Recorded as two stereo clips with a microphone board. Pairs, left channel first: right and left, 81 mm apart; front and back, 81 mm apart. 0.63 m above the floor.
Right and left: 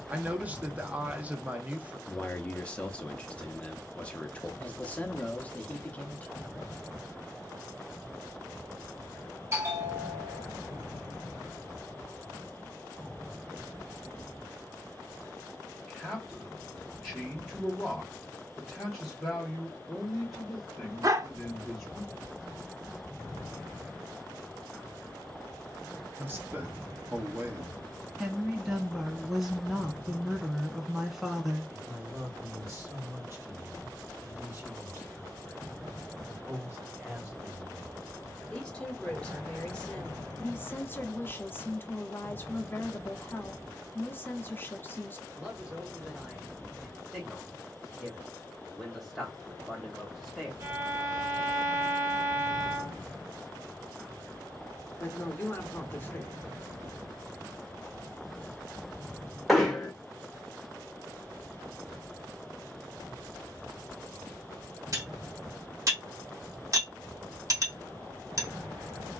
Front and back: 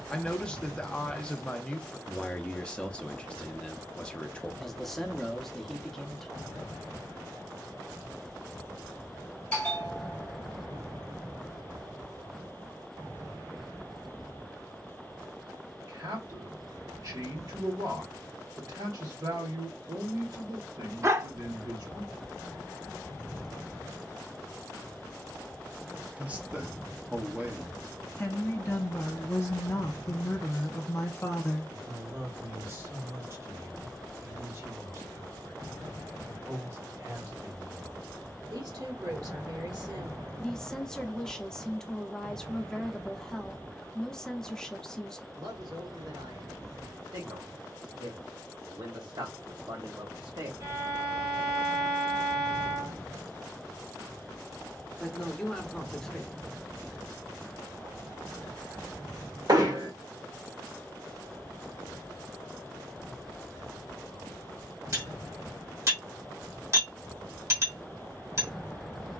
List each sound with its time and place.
0.1 s a man speaking: 55° left, 0.6 m
2.1 s a man speaking: 50° right, 0.5 m
4.6 s a man speaking: 80° right, 0.7 m
9.5 s a bell: 65° left, 1.5 m
15.9 s a man speaking: straight behind, 1.6 m
21.0 s a dog barking: 130° left, 0.6 m
26.2 s a man speaking: 125° left, 1.0 m
28.2 s a woman speaking: 5° left, 1.1 m
31.7 s a man speaking: 135° left, 1.7 m
38.5 s a woman speaking: 170° right, 2 m
40.4 s a woman speaking: 75° right, 0.6 m
45.4 s a man speaking: 165° left, 1.8 m
47.1 s a man speaking: straight behind, 1.8 m
50.6 s a violin: 140° left, 2.5 m
55.0 s a man speaking: 75° right, 0.9 m
59.5 s hammering: 175° left, 1.8 m
64.9 s cutlery clinking: 130° left, 1.9 m